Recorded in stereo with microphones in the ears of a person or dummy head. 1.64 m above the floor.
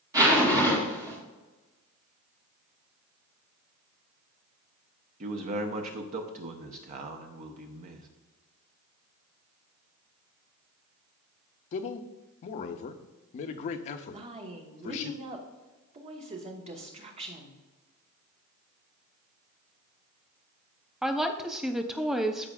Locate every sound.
0.1 s a zipper: 10° right (ahead or behind), 1.7 m
5.2 s a man speaking: 35° right (ahead or behind), 0.8 m
11.7 s a man speaking: 40° left (ahead or behind), 0.5 m
14.1 s a woman speaking: 30° right (ahead or behind), 1.2 m
21.0 s a woman speaking: 5° right (ahead or behind), 0.7 m